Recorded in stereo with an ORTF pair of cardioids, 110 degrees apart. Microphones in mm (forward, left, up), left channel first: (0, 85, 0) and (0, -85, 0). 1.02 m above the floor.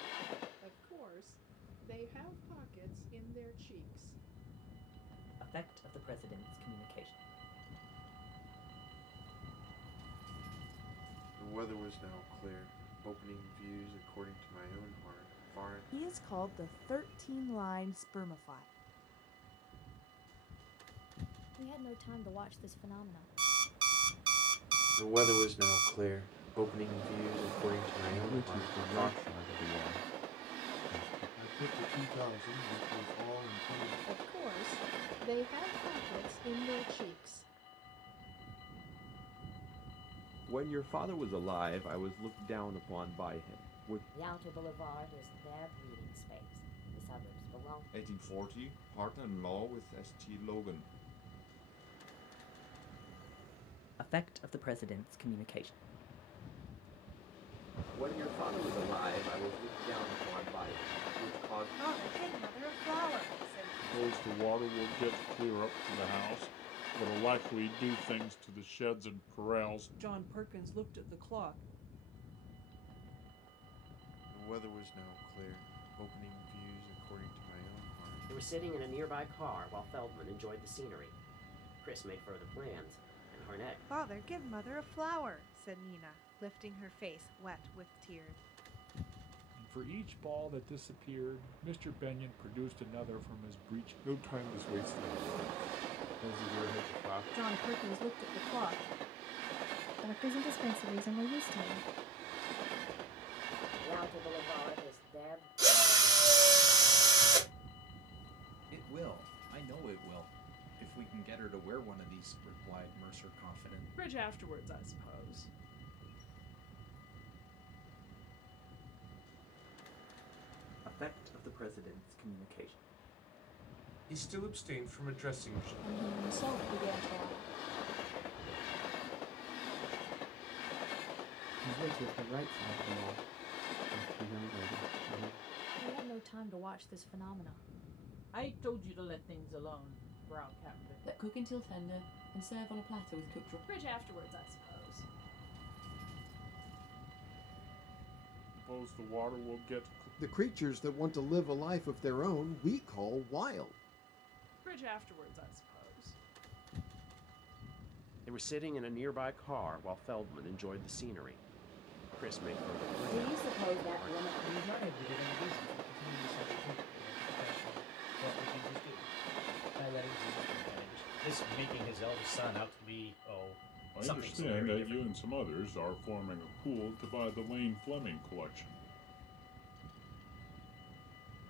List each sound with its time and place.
0.6 s a woman speaking: 50° right, 1.6 m
5.4 s a man speaking: 45° left, 1.8 m
11.4 s a man speaking: 10° right, 2 m
15.9 s a woman speaking: 25° left, 0.5 m
21.6 s a woman speaking: 50° left, 0.6 m
23.4 s an alarm clock: 30° right, 0.7 m
25.0 s a man speaking: 5° right, 2.5 m
28.1 s a man speaking: 5° left, 0.8 m
31.4 s a man speaking: 55° left, 2 m
34.1 s a woman speaking: 30° right, 1.1 m
40.5 s a man speaking: 5° right, 0.5 m
44.1 s a woman speaking: 35° left, 1.1 m
47.9 s a man speaking: 50° left, 1.0 m
54.0 s a man speaking: 65° left, 0.5 m
58.0 s a man speaking: 15° right, 2 m
61.8 s a woman speaking: straight ahead, 2.5 m
63.8 s a man speaking: 45° left, 0.7 m
70.0 s a woman speaking: 65° right, 1.1 m
74.3 s a man speaking: 60° left, 0.7 m
78.3 s a man speaking: 10° right, 2.5 m
83.9 s a woman speaking: 5° right, 0.5 m
89.5 s a man speaking: 35° right, 0.7 m
94.0 s a man speaking: 10° right, 1.1 m
97.3 s a woman speaking: 15° right, 1.5 m
100.0 s a woman speaking: 10° right, 0.8 m
103.8 s a woman speaking: 15° right, 2 m
105.6 s a drill: 25° right, 1.3 m
108.7 s a man speaking: 65° right, 1.4 m
114.0 s a woman speaking: 55° left, 1.0 m
120.8 s a man speaking: 15° right, 2 m
124.1 s a man speaking: straight ahead, 2.5 m
125.8 s a woman speaking: 30° left, 1.3 m
131.6 s a man speaking: 20° right, 0.9 m
135.8 s a woman speaking: 5° right, 1.4 m
138.3 s a woman speaking: 15° left, 1.0 m
141.1 s a woman speaking: 35° left, 1.6 m
143.7 s a woman speaking: 40° left, 1.7 m
148.6 s a man speaking: 15° right, 1.6 m
150.2 s a man speaking: 20° left, 0.5 m
154.7 s a woman speaking: 60° right, 1.0 m
158.3 s a man speaking: 5° left, 0.6 m
163.1 s a woman speaking: 5° left, 1.6 m
164.4 s a man speaking: 55° left, 2.0 m
171.2 s a man speaking: 65° left, 2.0 m
173.9 s a man speaking: 40° left, 1.3 m